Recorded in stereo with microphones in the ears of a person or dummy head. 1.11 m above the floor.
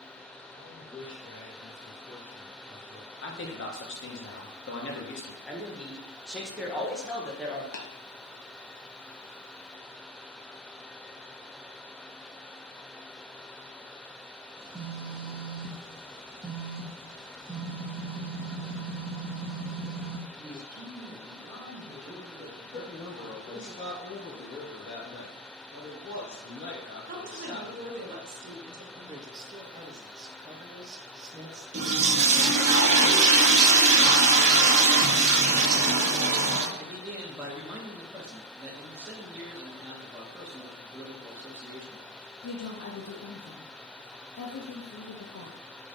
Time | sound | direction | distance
0.5 | a man speaking | 20° left (ahead or behind) | 1.7 m
3.2 | a man speaking | 55° left (ahead or behind) | 0.8 m
5.5 | a man speaking | centre (ahead or behind) | 0.8 m
7.7 | tapping | 65° left (ahead or behind) | 0.6 m
14.6 | a phone buzzing | 25° right (ahead or behind) | 0.8 m
20.4 | a man speaking | 10° left (ahead or behind) | 1.7 m
22.7 | a man speaking | 60° left (ahead or behind) | 1.4 m
27.1 | a woman speaking | 40° right (ahead or behind) | 0.9 m
28.9 | a man speaking | 20° right (ahead or behind) | 0.7 m
31.7 | a toilet flushing | 40° right (ahead or behind) | 0.8 m
36.8 | a man speaking | 5° right (ahead or behind) | 0.6 m
42.4 | a woman speaking | 75° left (ahead or behind) | 0.6 m